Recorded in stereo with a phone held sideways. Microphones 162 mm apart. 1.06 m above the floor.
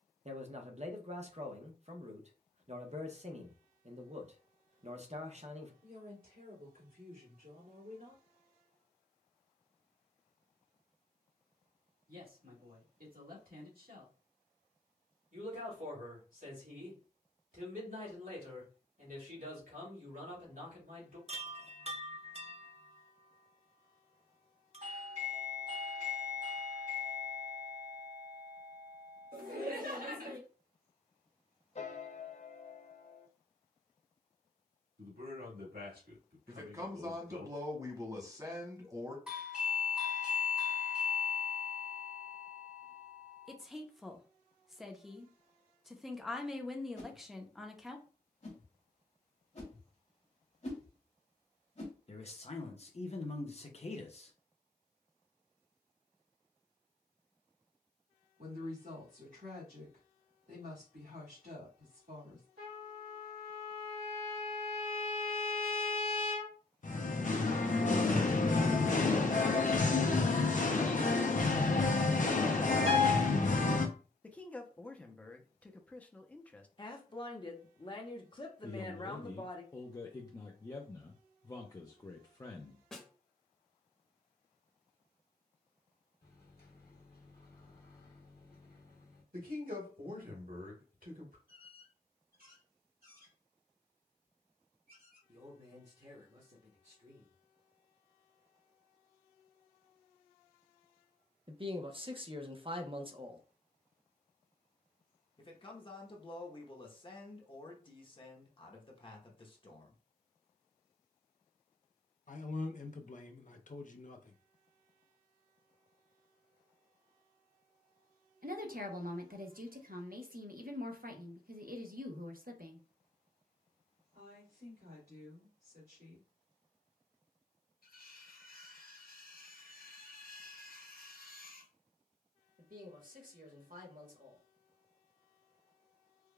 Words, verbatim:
There was not a blade of grass growing from root, nor a bird singing in the wood, nor a star shining. We are in terrible confusion, John, are we not? Yes, my boy, it's a left-handed shell. You look out for her, says he, till midnight and later, and if she does come, you run up and knock at my door. To the bird on the basket. If it comes on to blow, we will ascend or... It's hateful, said he, to think I may win the election on account... There is silence even among the cicadas. When the results are tragic, they must be hushed up as far as... Ortenburg took a personal interest. Half-blinded, Lanyard clipped the, the man round the body. Olga Ignatyevna, Vanka's great friend. The King of Ortenburg took a... The old man's terror must have been extreme. It being about six years and five months old. If it comes on to blow, we will ascend or descend out of the path of the storm. I alone am to blame, and I told you nothing. Another terrible moment that is due to come may seem even more frightening because it is you who are slipping. I think I do, said she. It being about six years and five months old.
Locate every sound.
0.2 s a man speaking: 45° right (ahead or behind), 0.7 m
5.8 s a woman speaking: 65° right (ahead or behind), 2.5 m
12.1 s a man speaking: 65° right (ahead or behind), 1.6 m
15.3 s a man speaking: 65° right (ahead or behind), 2.5 m
21.3 s a chime: 40° right (ahead or behind), 0.6 m
24.8 s a doorbell: 55° right (ahead or behind), 1.7 m
29.3 s laughter: 65° right (ahead or behind), 1.2 m
31.8 s a piano: 45° left (ahead or behind), 0.5 m
35.0 s a man speaking: 70° right (ahead or behind), 1.7 m
36.5 s a man speaking: 20° right (ahead or behind), 1.0 m
39.3 s a doorbell: 5° right (ahead or behind), 1.2 m
43.5 s a woman speaking: centre (ahead or behind), 0.7 m
47.0 s a whoosh: 45° left (ahead or behind), 1.1 m
52.1 s a man speaking: 40° left (ahead or behind), 0.8 m
58.4 s a woman speaking: 85° right, 1.9 m
62.6 s a trumpet: 85° right, 2.5 m
66.8 s singing: 55° left (ahead or behind), 0.6 m
72.9 s a piano: 60° right (ahead or behind), 2 m
74.2 s a man speaking: 10° left (ahead or behind), 0.6 m
76.8 s a woman speaking: 30° left (ahead or behind), 0.8 m
78.6 s a man speaking: 20° left (ahead or behind), 0.5 m
82.9 s a snare drum: 5° left (ahead or behind), 0.8 m
86.2 s a microwave: 75° left (ahead or behind), 1.5 m
89.3 s a man speaking: 60° right (ahead or behind), 1.4 m
91.5 s a squeak: 65° right (ahead or behind), 2.5 m
95.3 s a man speaking: 35° right (ahead or behind), 0.9 m
101.5 s a man speaking: 35° right (ahead or behind), 0.6 m
105.4 s a man speaking: 30° left (ahead or behind), 0.8 m
112.3 s a man speaking: 50° left (ahead or behind), 0.6 m
118.4 s a woman speaking: 65° right (ahead or behind), 0.6 m
124.1 s a woman speaking: 75° right (ahead or behind), 2.5 m
127.8 s cutlery clinking: 65° left (ahead or behind), 0.8 m
132.6 s a man speaking: 60° right (ahead or behind), 1.1 m